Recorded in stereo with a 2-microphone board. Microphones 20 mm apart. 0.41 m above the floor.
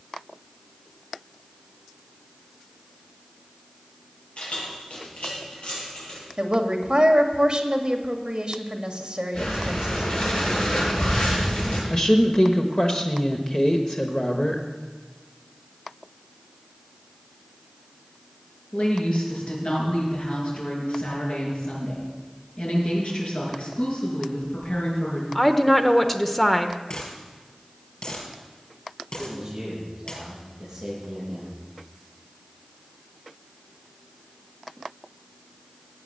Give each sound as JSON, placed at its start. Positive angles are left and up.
{"t": 4.4, "sound": "keys jangling", "side_deg": 60, "distance_m": 7.0}
{"t": 6.4, "sound": "a woman speaking", "side_deg": -40, "distance_m": 1.7}
{"t": 9.3, "sound": "breathing", "side_deg": 55, "distance_m": 7.5}
{"t": 11.9, "sound": "a woman speaking", "side_deg": 45, "distance_m": 1.1}
{"t": 18.7, "sound": "a woman speaking", "side_deg": 80, "distance_m": 5.0}
{"t": 25.4, "sound": "a woman speaking", "side_deg": 10, "distance_m": 1.0}
{"t": 26.9, "sound": "a dropped coin", "side_deg": 50, "distance_m": 5.0}
{"t": 29.2, "sound": "a man speaking", "side_deg": -15, "distance_m": 8.5}